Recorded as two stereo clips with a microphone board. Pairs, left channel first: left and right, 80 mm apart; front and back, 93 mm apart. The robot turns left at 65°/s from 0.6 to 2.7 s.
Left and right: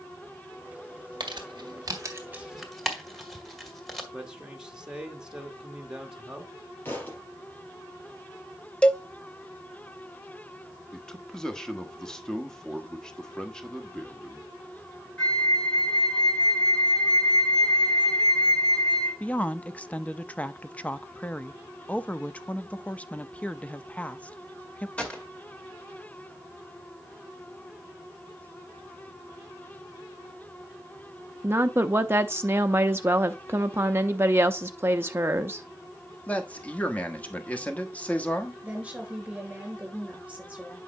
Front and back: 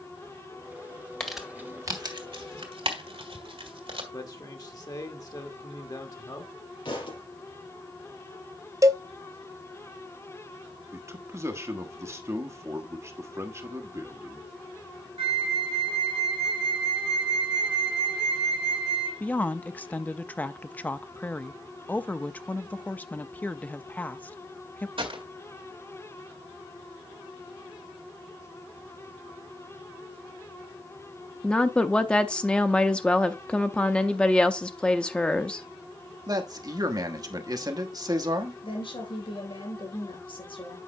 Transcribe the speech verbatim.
But strange to say, instead of coming down to help, they took possession of the stone fort which the French had abandoned. Beyond extended a tract of chalk prairie, over which one of the horsemen appeared to have passed. Him- Not but what that snail might as well have come upon anybody else's plate as hers. That's your management, isn't it, Cesar? Then shall he be a man good enough, said Sir Ector.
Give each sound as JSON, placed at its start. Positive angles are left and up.
{"t": 1.2, "sound": "crumpling", "azimuth_deg": -85, "distance_m": 1.9}
{"t": 4.1, "sound": "a man speaking", "azimuth_deg": -15, "distance_m": 1.3}
{"t": 6.8, "sound": "a thud", "azimuth_deg": 25, "distance_m": 5.0}
{"t": 8.8, "sound": "a cowbell", "azimuth_deg": 160, "distance_m": 0.5}
{"t": 10.9, "sound": "a man speaking", "azimuth_deg": 165, "distance_m": 1.2}
{"t": 15.2, "sound": "a flute", "azimuth_deg": 170, "distance_m": 1.8}
{"t": 19.2, "sound": "a woman speaking", "azimuth_deg": 45, "distance_m": 0.5}
{"t": 25.0, "sound": "a gunshot", "azimuth_deg": 165, "distance_m": 2.0}
{"t": 31.4, "sound": "a woman speaking", "azimuth_deg": -70, "distance_m": 0.5}
{"t": 36.3, "sound": "a man speaking", "azimuth_deg": 155, "distance_m": 1.3}
{"t": 38.6, "sound": "a woman speaking", "azimuth_deg": -15, "distance_m": 3.5}